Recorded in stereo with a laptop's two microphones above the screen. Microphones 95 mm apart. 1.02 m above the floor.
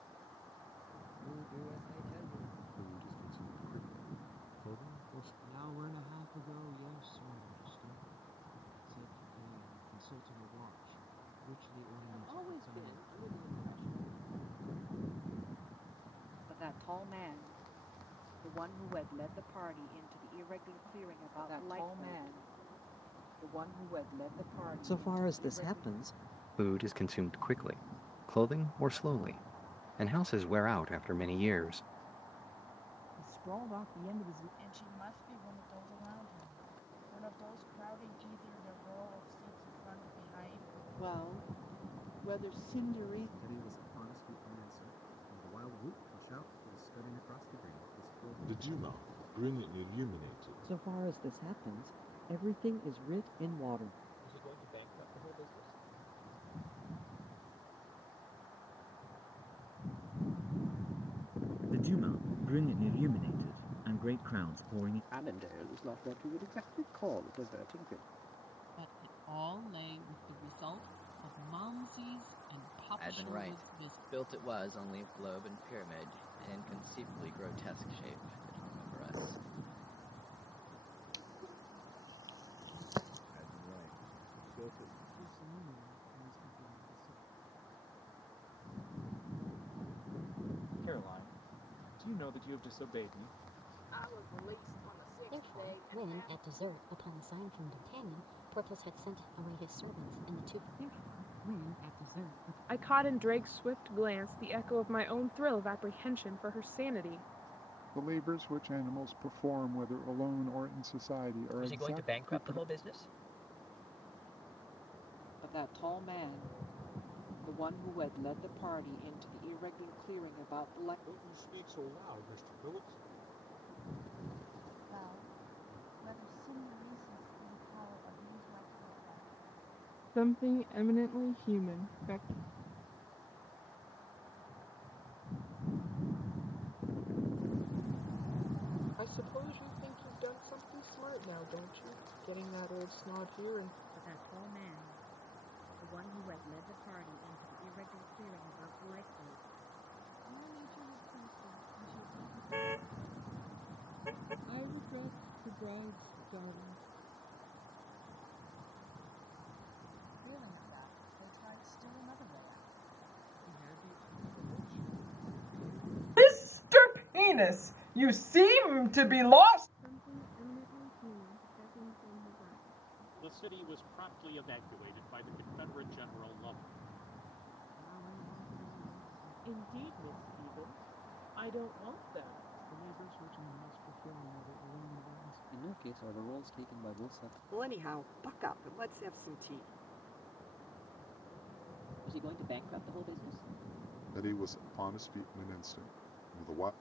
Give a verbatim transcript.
You do as I tell you. Will you just fix me a drink? Cold? Just an hour and a half ago, yes, Sir Majesty. Said they were consulting a watch, originally owning I've always been in... under the impression that that tall man, the one who had led the party into the irregular clearing about that the tall man, the one who had led the party. So far as this happens, food is consumed quickly, clothing more slowly, and houses wear out after many years. He sprawled off the end of his... And she must be one of those around him. One of those crowding either the row of seats in front or behind. Well, whether Cindery... Teddy was honestly unanswered, and the wild whoop or shout that was scudding across the green was filled with... The Dewmouth, brilliantly illuminated. So far as this happens, everything is writ in water. Is he going to bankrupt the whole business? The Dewmouth, brilliantly illuminated, and great crowds pouring... Annandale is not what you would exactly call a diverting film. But it all lay with the result of Malmsee's and Papa I'd been right. Built it was, only of globe and pyramid, an inconceivably grotesque shape, if you remember us. I'd been right. Built it. Caroline, do you know that you have disobeyed me? I was released on the sixth Therefore, day. When, now... at dessert, upon a sign from D'Artagnan, Porthos had sent away his servants, and the two... Therefore, when, at dessert... I caught in Drake's swift glance the echo of my own thrill of apprehension for her sanity. The labors which animals perform, whether alone or in society, are... Is he going to bankrupt the whole business? But that tall man, the one who had led the party into the irregular clearing about the... Don't you speak so loud, Mister Phillips. Well, whether Cindery is in the power of these rightful effects. Something eminently human. Back I suppose you think you've done something smart now, don't you? Getting that old snob here and... But that tall man, the one who had led the party into the irregular clearing about the lifeboat. All nature has placed her, and she has... I regret the bride's darling. Feeling of that, they tried still another way out. Mister Penis, you seem to be lost! The city was promptly evacuated by the Confederate General Lovell. Indeed, Miss Stevens. I don't want that. The labors which I must perform whether alone or in no case are the roles taken by both sexes. Well, anyhow, buck up and let's have some tea. Is he going to bankrupt the whole business? Eddie was upon his feet in an instant, with a what?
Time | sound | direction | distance
1.2 | a man speaking | 5° right (ahead or behind) | ?
2.8 | a man speaking | 65° left (ahead or behind) | ?
5.4 | a woman speaking | 65° right (ahead or behind) | ?
12.0 | a man speaking | 65° right (ahead or behind) | ?
16.5 | a woman speaking | 20° right (ahead or behind) | ?
21.4 | a woman speaking | 45° right (ahead or behind) | ?
24.8 | a man speaking | 45° left (ahead or behind) | ?
26.6 | a man speaking | 5° left (ahead or behind) | ?
33.2 | a woman speaking | 25° right (ahead or behind) | ?
34.6 | a woman speaking | 5° left (ahead or behind) | ?
41.0 | a woman speaking | 65° left (ahead or behind) | ?
43.4 | a man speaking | 35° left (ahead or behind) | ?
48.5 | a man speaking | 60° right (ahead or behind) | ?
50.6 | a man speaking | 65° right (ahead or behind) | ?
54.2 | a man speaking | 80° left | ?
61.7 | a man speaking | 25° right (ahead or behind) | ?
65.1 | a man speaking | 10° right (ahead or behind) | ?
68.8 | a woman speaking | 80° right | ?
73.0 | a man speaking | 10° left (ahead or behind) | ?
79.1 | a thud | 45° right (ahead or behind) | ?
81.1 | crushing | 45° right (ahead or behind) | ?
83.3 | a man speaking | 25° right (ahead or behind) | ?
85.1 | a man speaking | 45° right (ahead or behind) | ?
90.8 | a man speaking | 55° left (ahead or behind) | ?
93.9 | a woman speaking | 35° left (ahead or behind) | ?
95.3 | a woman speaking | 80° right | ?
100.8 | a woman speaking | 20° right (ahead or behind) | ?
102.7 | a woman speaking | 20° right (ahead or behind) | ?
108.0 | a man speaking | 40° right (ahead or behind) | ?
111.6 | a man speaking | centre (ahead or behind) | ?
115.4 | a woman speaking | 70° left (ahead or behind) | ?
121.1 | a man speaking | 55° right (ahead or behind) | ?
124.9 | a woman speaking | 45° right (ahead or behind) | ?
130.2 | a woman speaking | 20° left (ahead or behind) | ?
132.3 | an explosion | 65° right (ahead or behind) | ?
139.0 | a woman speaking | 85° left | ?
143.9 | a woman speaking | 15° right (ahead or behind) | ?
150.2 | a woman speaking | 65° left (ahead or behind) | ?
152.5 | a car horn | 25° right (ahead or behind) | ?
154.5 | a woman speaking | 80° right | ?
160.2 | a woman speaking | 45° right (ahead or behind) | ?
163.5 | a man speaking | 10° left (ahead or behind) | ?
166.2 | a shout | 25° right (ahead or behind) | ?
169.8 | a woman speaking | 5° left (ahead or behind) | ?
173.2 | a man speaking | 55° left (ahead or behind) | ?
177.8 | a woman speaking | 50° left (ahead or behind) | ?
179.4 | a woman speaking | 65° right (ahead or behind) | ?
182.7 | a man speaking | 85° left | ?
185.5 | a man speaking | 70° left (ahead or behind) | ?
187.5 | a woman speaking | 20° right (ahead or behind) | ?
192.0 | a man speaking | 65° right (ahead or behind) | ?
194.2 | a man speaking | 45° left (ahead or behind) | ?